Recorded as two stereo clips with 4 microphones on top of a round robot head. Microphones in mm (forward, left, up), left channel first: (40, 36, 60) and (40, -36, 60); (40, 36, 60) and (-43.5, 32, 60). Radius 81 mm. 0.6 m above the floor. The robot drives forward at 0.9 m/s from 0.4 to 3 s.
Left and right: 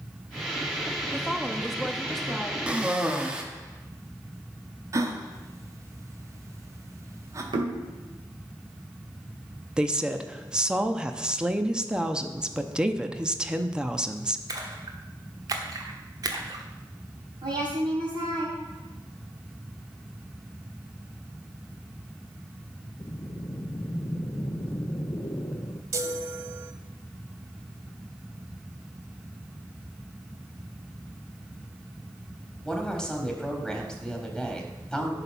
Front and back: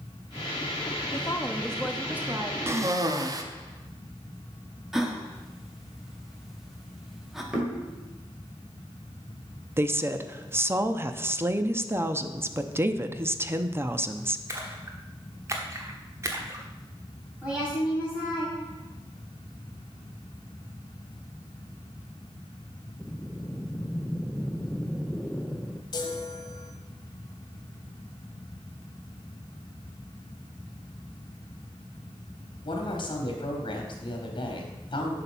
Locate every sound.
1.1 s a woman speaking: 5° left, 1.1 m; by 2.6 s 175° left, 1.1 m
2.7 s a cough: 150° right, 0.8 m; by 3.4 s 165° right, 1.0 m
4.9 s a gasp: 95° right, 1.4 m
7.5 s knocking: 95° right, 2.0 m
9.8 s a woman speaking: 155° right, 0.7 m
14.5 s a splash: 125° right, 1.1 m
17.4 s a woman speaking: 100° right, 5 m
23.0 s breathing: 85° left, 0.6 m
25.9 s a chime: 50° right, 0.6 m
32.6 s a woman speaking: straight ahead, 1.7 m